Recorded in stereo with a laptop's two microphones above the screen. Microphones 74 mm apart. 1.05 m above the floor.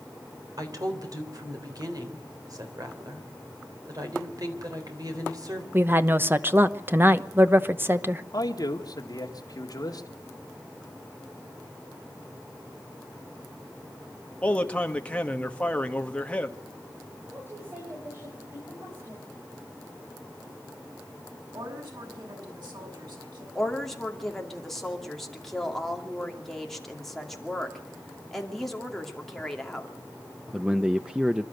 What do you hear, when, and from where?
0.6 s a woman speaking: 55° right (ahead or behind), 3.5 m
5.7 s a woman speaking: 30° right (ahead or behind), 0.9 m
8.3 s a man speaking: 60° left (ahead or behind), 2 m
14.4 s a man speaking: 15° left (ahead or behind), 1.4 m
17.3 s a woman speaking: 30° right (ahead or behind), 5.5 m
21.5 s a woman speaking: 75° right (ahead or behind), 8 m
23.6 s a woman speaking: 5° left (ahead or behind), 2.5 m
30.5 s a man speaking: 10° right (ahead or behind), 0.9 m